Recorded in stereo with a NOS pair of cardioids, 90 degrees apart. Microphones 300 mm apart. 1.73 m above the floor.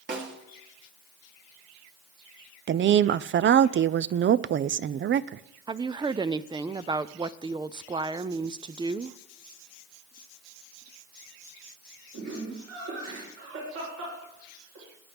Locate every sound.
0.1 s a snare drum: 45° right, 3 m
2.7 s a woman speaking: 45° right, 0.5 m
5.7 s a woman speaking: 15° right, 0.5 m
12.1 s laughter: 60° right, 7 m